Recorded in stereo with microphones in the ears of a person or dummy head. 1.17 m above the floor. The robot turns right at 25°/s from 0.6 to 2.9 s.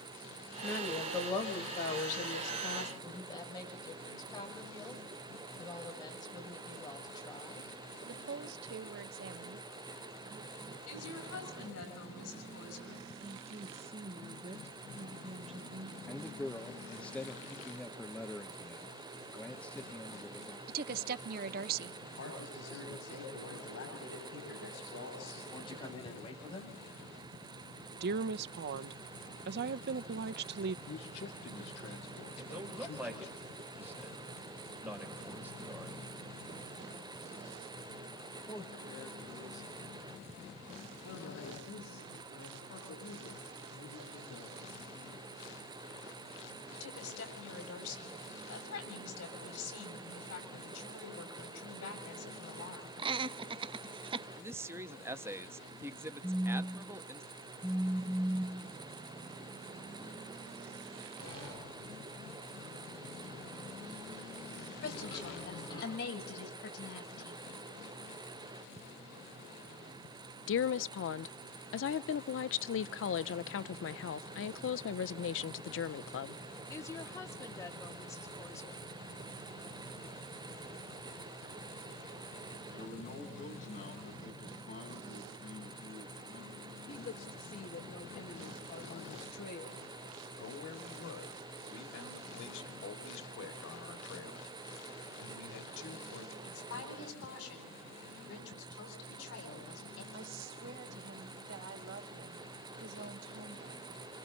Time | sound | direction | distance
0.6 | a woman speaking | 5° left | 4.5 m
3.0 | a woman speaking | 20° left (ahead or behind) | 7 m
8.1 | a woman speaking | 60° right (ahead or behind) | 0.5 m
10.9 | a woman speaking | 85° left | 9 m
13.2 | a woman speaking | 35° right (ahead or behind) | 0.9 m
16.1 | a man speaking | 10° left (ahead or behind) | 0.9 m
20.7 | a woman speaking | 50° right (ahead or behind) | 0.7 m
22.0 | a man speaking | 85° left | 7.5 m
25.5 | a man speaking | 30° left (ahead or behind) | 6.5 m
28.0 | a woman speaking | 60° right (ahead or behind) | 0.5 m
30.9 | a man speaking | 60° left (ahead or behind) | 2 m
32.4 | a man speaking | 5° right (ahead or behind) | 5.5 m
38.5 | a man speaking | 20° left (ahead or behind) | 6 m
40.9 | a man speaking | 70° left (ahead or behind) | 9 m
46.7 | a woman speaking | 80° left | 7.5 m
53.0 | laughter | 30° right (ahead or behind) | 0.6 m
54.4 | a man speaking | 15° right (ahead or behind) | 0.7 m
56.2 | a phone buzzing | 10° right (ahead or behind) | 0.5 m
61.2 | a sliding door | 25° left (ahead or behind) | 9 m
64.8 | a woman speaking | 60° left (ahead or behind) | 6.5 m
70.5 | a woman speaking | 60° left (ahead or behind) | 0.6 m
76.7 | a woman speaking | 15° left (ahead or behind) | 2 m
82.7 | a man speaking | 45° left (ahead or behind) | 8.5 m
86.9 | a man speaking | 45° left (ahead or behind) | 1.8 m
90.4 | a man speaking | 80° left | 2.5 m
96.4 | a woman speaking | 80° left | 9 m
100.1 | a woman speaking | 65° right (ahead or behind) | 3.5 m